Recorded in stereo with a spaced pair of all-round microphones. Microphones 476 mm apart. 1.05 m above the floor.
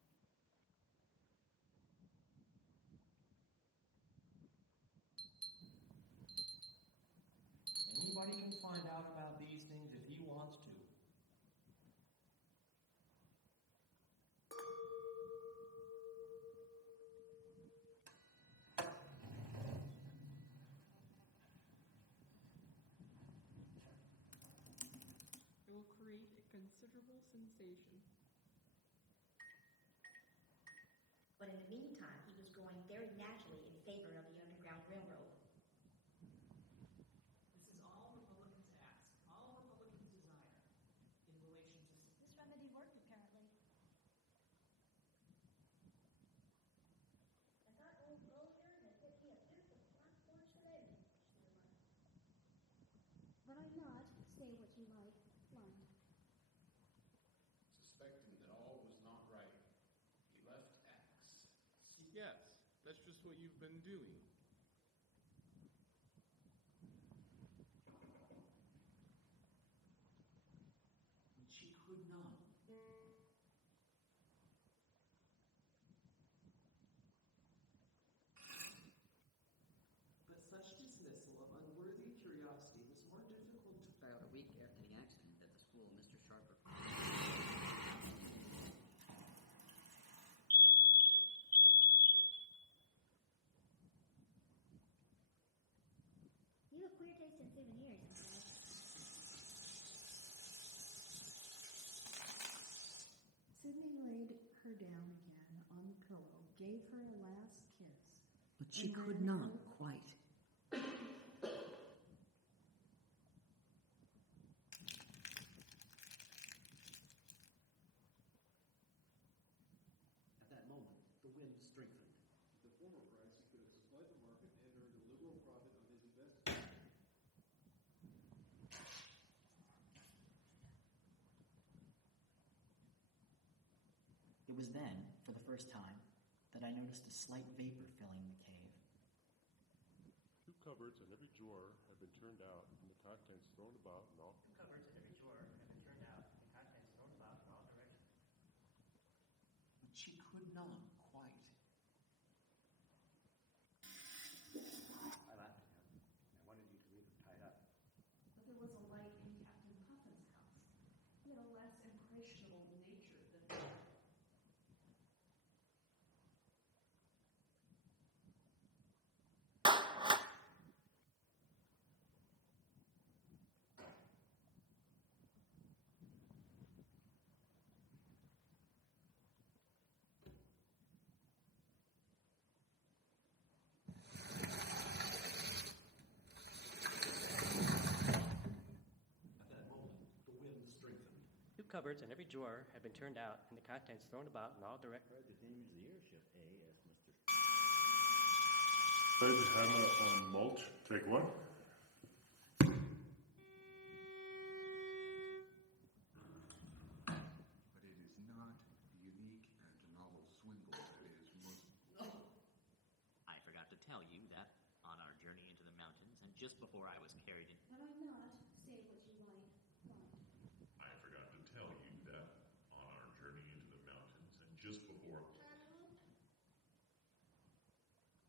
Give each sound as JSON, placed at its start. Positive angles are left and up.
{"t": 5.2, "sound": "a bell", "side_deg": -35, "distance_m": 0.6}
{"t": 7.9, "sound": "a man speaking", "side_deg": -65, "distance_m": 1.4}
{"t": 14.5, "sound": "a clink", "side_deg": 25, "distance_m": 1.3}
{"t": 18.1, "sound": "a sliding door", "side_deg": -65, "distance_m": 1.0}
{"t": 24.3, "sound": "typing on a keyboard", "side_deg": 15, "distance_m": 0.5}
{"t": 25.7, "sound": "a woman speaking", "side_deg": 25, "distance_m": 0.7}
{"t": 29.4, "sound": "a microwave", "side_deg": -45, "distance_m": 0.9}
{"t": 31.4, "sound": "a woman speaking", "side_deg": 25, "distance_m": 4.0}
{"t": 37.5, "sound": "a man speaking", "side_deg": 25, "distance_m": 3.5}
{"t": 42.2, "sound": "a woman speaking", "side_deg": 60, "distance_m": 1.4}
{"t": 47.6, "sound": "a woman speaking", "side_deg": 15, "distance_m": 5.5}
{"t": 53.5, "sound": "a woman speaking", "side_deg": 10, "distance_m": 1.1}
{"t": 57.7, "sound": "a man speaking", "side_deg": 10, "distance_m": 4.5}
{"t": 62.1, "sound": "a man speaking", "side_deg": -30, "distance_m": 0.8}
{"t": 67.9, "sound": "knocking", "side_deg": 25, "distance_m": 3.5}
{"t": 71.4, "sound": "a woman speaking", "side_deg": -25, "distance_m": 6.5}
{"t": 72.7, "sound": "a piano", "side_deg": -10, "distance_m": 7.5}
{"t": 78.4, "sound": "cutlery clinking", "side_deg": -65, "distance_m": 1.7}
{"t": 80.3, "sound": "a woman speaking", "side_deg": 35, "distance_m": 2.5}
{"t": 84.0, "sound": "a man speaking", "side_deg": 35, "distance_m": 1.2}
{"t": 86.7, "sound": "breathing", "side_deg": 50, "distance_m": 1.8}
{"t": 88.8, "sound": "keys jangling", "side_deg": -55, "distance_m": 0.9}
{"t": 90.5, "sound": "a fire alarm", "side_deg": -15, "distance_m": 1.4}
{"t": 96.7, "sound": "a woman speaking", "side_deg": 25, "distance_m": 0.8}
{"t": 98.1, "sound": "a bird", "side_deg": -5, "distance_m": 3.0}
{"t": 102.0, "sound": "a pop", "side_deg": 75, "distance_m": 1.4}
{"t": 103.5, "sound": "a woman speaking", "side_deg": -45, "distance_m": 1.1}
{"t": 108.6, "sound": "a woman speaking", "side_deg": -30, "distance_m": 0.6}
{"t": 110.7, "sound": "a cough", "side_deg": 0, "distance_m": 0.9}
{"t": 114.7, "sound": "crumpling", "side_deg": 70, "distance_m": 0.7}
{"t": 120.4, "sound": "a man speaking", "side_deg": -30, "distance_m": 2.0}
{"t": 122.5, "sound": "a man speaking", "side_deg": -25, "distance_m": 2.5}
{"t": 126.5, "sound": "a thud", "side_deg": 40, "distance_m": 0.8}
{"t": 128.7, "sound": "a splash", "side_deg": 0, "distance_m": 6.0}
{"t": 134.5, "sound": "a man speaking", "side_deg": -55, "distance_m": 1.2}
{"t": 140.5, "sound": "a man speaking", "side_deg": 10, "distance_m": 0.6}
{"t": 144.4, "sound": "a man speaking", "side_deg": 85, "distance_m": 3.5}
{"t": 149.8, "sound": "a woman speaking", "side_deg": 75, "distance_m": 1.3}
{"t": 153.8, "sound": "a toilet flushing", "side_deg": -25, "distance_m": 0.7}
{"t": 155.3, "sound": "a man speaking", "side_deg": -5, "distance_m": 2.5}
{"t": 158.4, "sound": "a woman speaking", "side_deg": 35, "distance_m": 2.0}
{"t": 163.5, "sound": "a gunshot", "side_deg": 20, "distance_m": 4.5}
{"t": 169.7, "sound": "a clap", "side_deg": -10, "distance_m": 0.5}
{"t": 173.8, "sound": "a gunshot", "side_deg": -20, "distance_m": 8.0}
{"t": 180.2, "sound": "a cupboard door", "side_deg": 35, "distance_m": 1.2}
{"t": 183.9, "sound": "a sliding door", "side_deg": -25, "distance_m": 0.8}
{"t": 189.4, "sound": "a man speaking", "side_deg": 40, "distance_m": 3.0}
{"t": 191.6, "sound": "a man speaking", "side_deg": 0, "distance_m": 0.7}
{"t": 195.1, "sound": "a man speaking", "side_deg": -15, "distance_m": 0.8}
{"t": 197.3, "sound": "a drill", "side_deg": 75, "distance_m": 0.8}
{"t": 199.2, "sound": "hammering", "side_deg": -35, "distance_m": 1.0}
{"t": 203.4, "sound": "a violin", "side_deg": -45, "distance_m": 0.9}
{"t": 206.2, "sound": "a sliding door", "side_deg": 40, "distance_m": 1.8}
{"t": 207.7, "sound": "a man speaking", "side_deg": -40, "distance_m": 1.2}
{"t": 210.7, "sound": "crying", "side_deg": 30, "distance_m": 2.0}
{"t": 213.3, "sound": "a man speaking", "side_deg": 40, "distance_m": 0.7}
{"t": 217.7, "sound": "a woman speaking", "side_deg": -20, "distance_m": 2.5}
{"t": 220.8, "sound": "a man speaking", "side_deg": -25, "distance_m": 3.0}
{"t": 225.3, "sound": "a child speaking", "side_deg": -10, "distance_m": 2.5}